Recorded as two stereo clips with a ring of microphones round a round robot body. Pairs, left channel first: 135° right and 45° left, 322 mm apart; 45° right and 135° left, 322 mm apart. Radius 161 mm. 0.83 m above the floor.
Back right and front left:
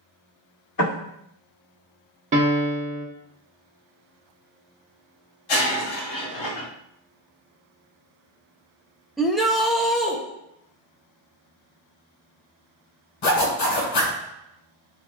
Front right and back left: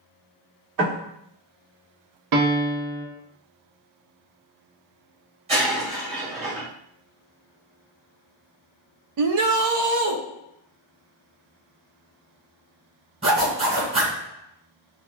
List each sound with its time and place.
0.8 s knocking: 170° left, 2.5 m
2.3 s a piano: 115° left, 1.0 m
5.5 s breaking glass: 155° right, 2.5 m
9.2 s a shout: 135° left, 0.5 m
13.2 s a zipper: 155° right, 2.5 m